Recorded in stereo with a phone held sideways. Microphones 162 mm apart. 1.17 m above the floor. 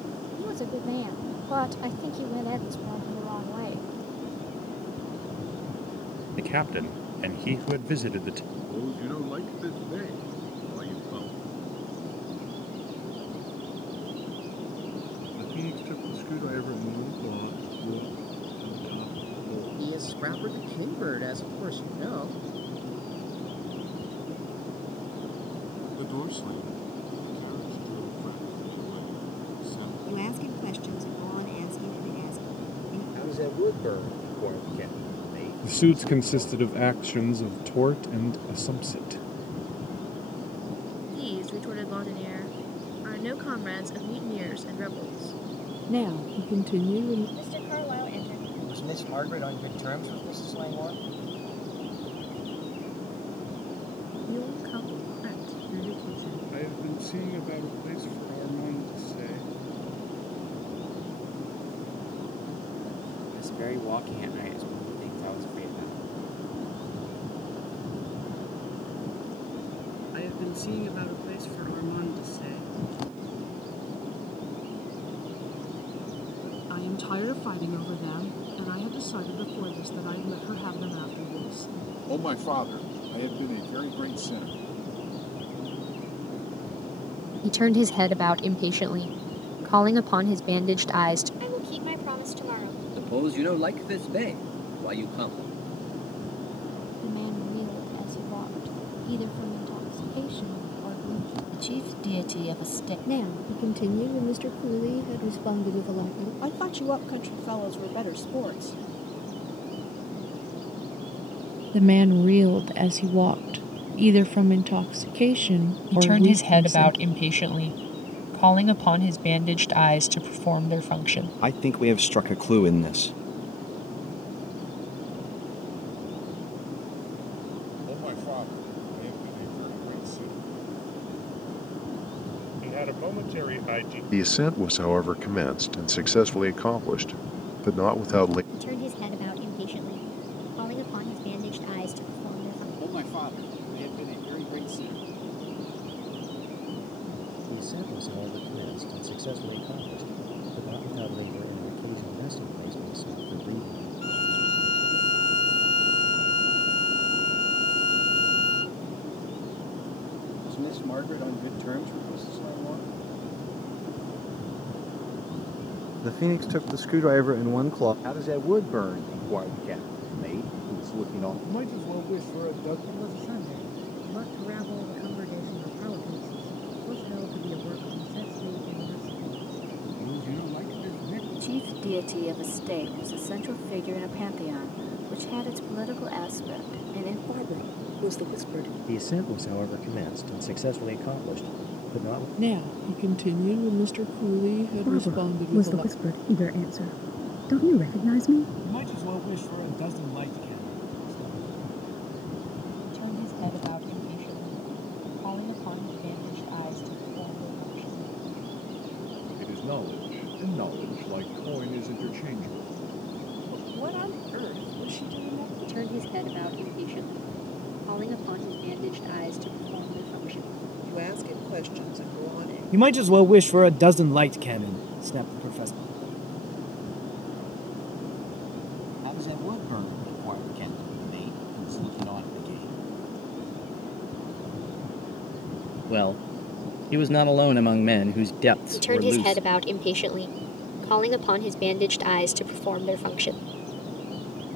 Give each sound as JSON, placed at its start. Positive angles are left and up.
{"t": 0.4, "sound": "a woman speaking", "side_deg": -25}
{"t": 6.4, "sound": "a man speaking", "side_deg": -75}
{"t": 8.5, "sound": "a man speaking", "side_deg": -5}
{"t": 15.3, "sound": "a man speaking", "side_deg": 80}
{"t": 19.8, "sound": "a man speaking", "side_deg": -25}
{"t": 26.0, "sound": "a man speaking", "side_deg": 30}
{"t": 30.1, "sound": "a woman speaking", "side_deg": 45}
{"t": 33.1, "sound": "a man speaking", "side_deg": 90}
{"t": 35.6, "sound": "a man speaking", "side_deg": 60}
{"t": 41.1, "sound": "a woman speaking", "side_deg": -5}
{"t": 45.9, "sound": "a woman speaking", "side_deg": -10}
{"t": 47.4, "sound": "a woman speaking", "side_deg": 55}
{"t": 48.7, "sound": "a man speaking", "side_deg": 25}
{"t": 54.3, "sound": "a woman speaking", "side_deg": 20}
{"t": 56.5, "sound": "a man speaking", "side_deg": 70}
{"t": 63.3, "sound": "a man speaking", "side_deg": 65}
{"t": 70.1, "sound": "a man speaking", "side_deg": 90}
{"t": 76.4, "sound": "a woman speaking", "side_deg": 35}
{"t": 82.1, "sound": "a man speaking", "side_deg": 40}
{"t": 87.4, "sound": "a woman speaking", "side_deg": -25}
{"t": 91.4, "sound": "a woman speaking", "side_deg": -40}
{"t": 93.0, "sound": "a man speaking", "side_deg": -85}
{"t": 97.0, "sound": "a woman speaking", "side_deg": 30}
{"t": 101.5, "sound": "a woman speaking", "side_deg": 35}
{"t": 103.1, "sound": "a woman speaking", "side_deg": 55}
{"t": 106.4, "sound": "a woman speaking", "side_deg": 35}
{"t": 111.7, "sound": "a woman speaking", "side_deg": -55}
{"t": 115.9, "sound": "a woman speaking", "side_deg": 50}
{"t": 121.4, "sound": "a man speaking", "side_deg": 45}
{"t": 127.9, "sound": "a man speaking", "side_deg": -50}
{"t": 132.6, "sound": "a man speaking", "side_deg": -55}
{"t": 134.1, "sound": "a man speaking", "side_deg": 5}
{"t": 138.5, "sound": "a woman speaking", "side_deg": 45}
{"t": 142.8, "sound": "a man speaking", "side_deg": 50}
{"t": 147.5, "sound": "a man speaking", "side_deg": -30}
{"t": 154.0, "sound": "a violin", "side_deg": 45}
{"t": 160.4, "sound": "a man speaking", "side_deg": 30}
{"t": 166.0, "sound": "a man speaking", "side_deg": -20}
{"t": 168.0, "sound": "a man speaking", "side_deg": -5}
{"t": 171.4, "sound": "a man speaking", "side_deg": 60}
{"t": 172.9, "sound": "a man speaking", "side_deg": -20}
{"t": 179.8, "sound": "a man speaking", "side_deg": 75}
{"t": 181.3, "sound": "a woman speaking", "side_deg": -15}
{"t": 187.3, "sound": "a woman speaking", "side_deg": -80}
{"t": 188.9, "sound": "a man speaking", "side_deg": 60}
{"t": 192.4, "sound": "a woman speaking", "side_deg": -50}
{"t": 194.8, "sound": "a woman speaking", "side_deg": 20}
{"t": 198.6, "sound": "a man speaking", "side_deg": 45}
{"t": 202.8, "sound": "a woman speaking", "side_deg": 40}
{"t": 209.4, "sound": "a man speaking", "side_deg": -70}
{"t": 213.5, "sound": "a woman speaking", "side_deg": -55}
{"t": 215.6, "sound": "a woman speaking", "side_deg": -70}
{"t": 220.9, "sound": "a woman speaking", "side_deg": -60}
{"t": 222.7, "sound": "a man speaking", "side_deg": -50}
{"t": 229.0, "sound": "a man speaking", "side_deg": -40}
{"t": 235.9, "sound": "a man speaking", "side_deg": 70}
{"t": 238.7, "sound": "a woman speaking", "side_deg": 50}